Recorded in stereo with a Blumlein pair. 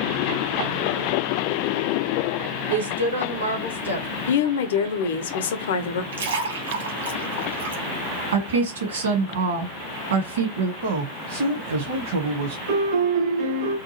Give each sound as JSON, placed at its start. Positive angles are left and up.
{"t": 2.7, "sound": "a woman speaking", "azimuth_deg": -70, "distance_m": 0.8}
{"t": 4.3, "sound": "a woman speaking", "azimuth_deg": 60, "distance_m": 0.5}
{"t": 6.1, "sound": "a splash", "azimuth_deg": -70, "distance_m": 1.1}
{"t": 8.3, "sound": "a woman speaking", "azimuth_deg": -65, "distance_m": 1.1}
{"t": 10.8, "sound": "a man speaking", "azimuth_deg": -60, "distance_m": 0.8}
{"t": 12.7, "sound": "a piano", "azimuth_deg": -55, "distance_m": 0.8}